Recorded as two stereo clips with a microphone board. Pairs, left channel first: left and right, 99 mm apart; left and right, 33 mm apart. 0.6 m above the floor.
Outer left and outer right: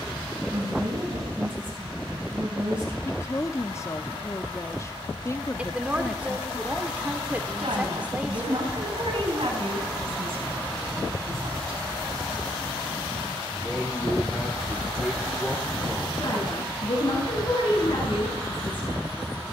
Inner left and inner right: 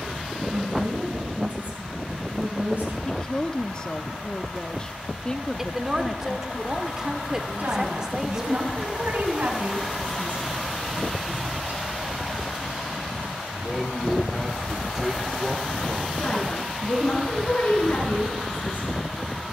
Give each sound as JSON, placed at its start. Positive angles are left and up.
{"t": 0.5, "sound": "a woman speaking", "side_deg": -60, "distance_m": 7.0}
{"t": 3.0, "sound": "a woman speaking", "side_deg": 30, "distance_m": 0.6}
{"t": 5.6, "sound": "a woman speaking", "side_deg": -15, "distance_m": 1.4}
{"t": 7.6, "sound": "a woman speaking", "side_deg": -75, "distance_m": 5.0}
{"t": 13.5, "sound": "a man speaking", "side_deg": 10, "distance_m": 1.8}
{"t": 16.2, "sound": "a woman speaking", "side_deg": 70, "distance_m": 5.5}